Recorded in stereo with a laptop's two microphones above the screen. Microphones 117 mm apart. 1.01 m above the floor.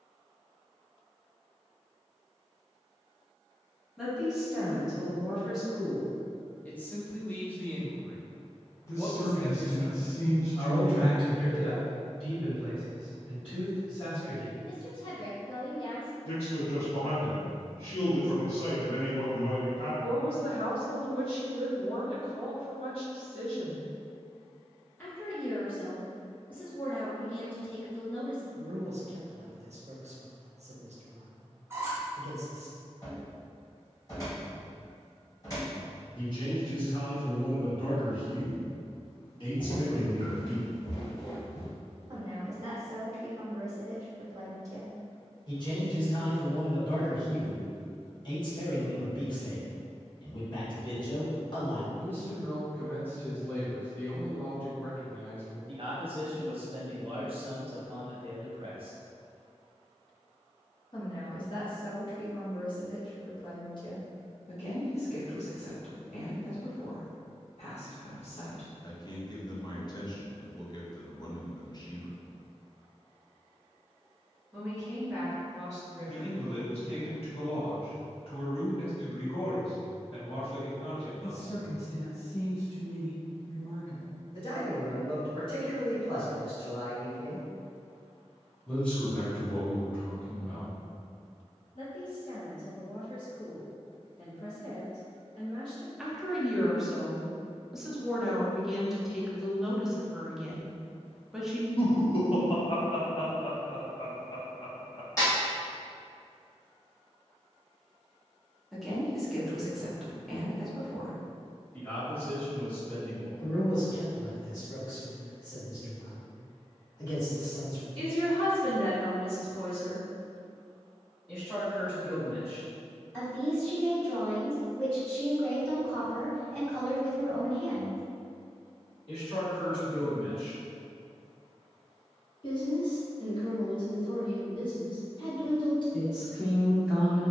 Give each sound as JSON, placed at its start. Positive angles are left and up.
{"t": 4.0, "sound": "a woman speaking", "side_deg": -5, "distance_m": 1.1}
{"t": 6.7, "sound": "a man speaking", "side_deg": 15, "distance_m": 0.5}
{"t": 8.8, "sound": "a man speaking", "side_deg": 20, "distance_m": 0.8}
{"t": 10.6, "sound": "a man speaking", "side_deg": 45, "distance_m": 1.7}
{"t": 14.6, "sound": "a woman speaking", "side_deg": 40, "distance_m": 0.7}
{"t": 16.2, "sound": "a man speaking", "side_deg": 55, "distance_m": 0.9}
{"t": 20.0, "sound": "a woman speaking", "side_deg": 50, "distance_m": 0.9}
{"t": 25.0, "sound": "a woman speaking", "side_deg": 15, "distance_m": 0.6}
{"t": 28.6, "sound": "a man speaking", "side_deg": -70, "distance_m": 0.6}
{"t": 31.7, "sound": "a squeak", "side_deg": -20, "distance_m": 0.7}
{"t": 33.0, "sound": "a cupboard door", "side_deg": 30, "distance_m": 1.5}
{"t": 36.1, "sound": "a man speaking", "side_deg": 45, "distance_m": 1.1}
{"t": 39.6, "sound": "footsteps", "side_deg": 40, "distance_m": 1.2}
{"t": 42.1, "sound": "a woman speaking", "side_deg": -30, "distance_m": 0.9}
{"t": 45.5, "sound": "a man speaking", "side_deg": 40, "distance_m": 1.2}
{"t": 51.9, "sound": "a man speaking", "side_deg": 15, "distance_m": 0.7}
{"t": 55.7, "sound": "a man speaking", "side_deg": -50, "distance_m": 0.8}
{"t": 60.9, "sound": "a woman speaking", "side_deg": 40, "distance_m": 0.8}
{"t": 64.5, "sound": "a woman speaking", "side_deg": 65, "distance_m": 0.5}
{"t": 68.8, "sound": "a man speaking", "side_deg": 40, "distance_m": 0.6}
{"t": 74.5, "sound": "a woman speaking", "side_deg": -5, "distance_m": 1.4}
{"t": 76.1, "sound": "a man speaking", "side_deg": 55, "distance_m": 1.2}
{"t": 81.2, "sound": "a man speaking", "side_deg": 70, "distance_m": 1.0}
{"t": 84.3, "sound": "a man speaking", "side_deg": 40, "distance_m": 1.8}
{"t": 88.7, "sound": "a man speaking", "side_deg": 10, "distance_m": 0.8}
{"t": 91.8, "sound": "a woman speaking", "side_deg": 40, "distance_m": 0.6}
{"t": 96.0, "sound": "a woman speaking", "side_deg": -5, "distance_m": 0.6}
{"t": 101.8, "sound": "laughter", "side_deg": 55, "distance_m": 0.7}
{"t": 105.2, "sound": "a snare drum", "side_deg": 30, "distance_m": 1.2}
{"t": 108.7, "sound": "a woman speaking", "side_deg": 0, "distance_m": 0.6}
{"t": 111.7, "sound": "a man speaking", "side_deg": 15, "distance_m": 1.2}
{"t": 113.4, "sound": "a man speaking", "side_deg": 30, "distance_m": 1.6}
{"t": 118.0, "sound": "a woman speaking", "side_deg": 45, "distance_m": 1.8}
{"t": 121.3, "sound": "a man speaking", "side_deg": 30, "distance_m": 1.4}
{"t": 123.1, "sound": "a woman speaking", "side_deg": 15, "distance_m": 1.1}
{"t": 129.1, "sound": "a man speaking", "side_deg": 55, "distance_m": 1.6}
{"t": 132.4, "sound": "a woman speaking", "side_deg": 45, "distance_m": 0.9}
{"t": 135.9, "sound": "a woman speaking", "side_deg": 0, "distance_m": 0.8}